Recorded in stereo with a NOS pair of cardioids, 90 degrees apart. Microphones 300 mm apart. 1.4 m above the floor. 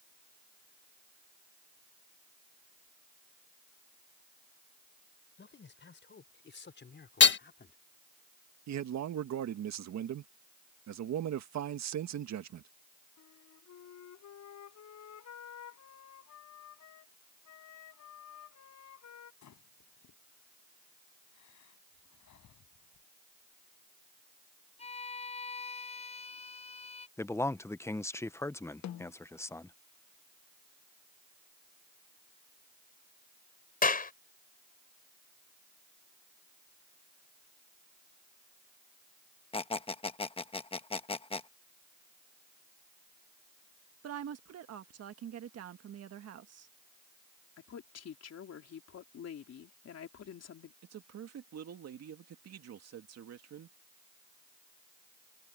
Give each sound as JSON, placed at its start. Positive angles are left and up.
{"t": 5.4, "sound": "a man speaking", "azimuth_deg": 40}
{"t": 7.2, "sound": "hammering", "azimuth_deg": 40}
{"t": 8.7, "sound": "a man speaking", "azimuth_deg": -65}
{"t": 13.2, "sound": "a flute", "azimuth_deg": 65}
{"t": 19.4, "sound": "breathing", "azimuth_deg": 70}
{"t": 24.8, "sound": "a violin", "azimuth_deg": 20}
{"t": 27.2, "sound": "a man speaking", "azimuth_deg": 10}
{"t": 28.8, "sound": "a snare drum", "azimuth_deg": 65}
{"t": 33.8, "sound": "a clap", "azimuth_deg": 30}
{"t": 39.5, "sound": "a squeak", "azimuth_deg": 20}
{"t": 44.0, "sound": "a woman speaking", "azimuth_deg": -55}
{"t": 47.6, "sound": "a woman speaking", "azimuth_deg": 55}
{"t": 50.8, "sound": "a man speaking", "azimuth_deg": -55}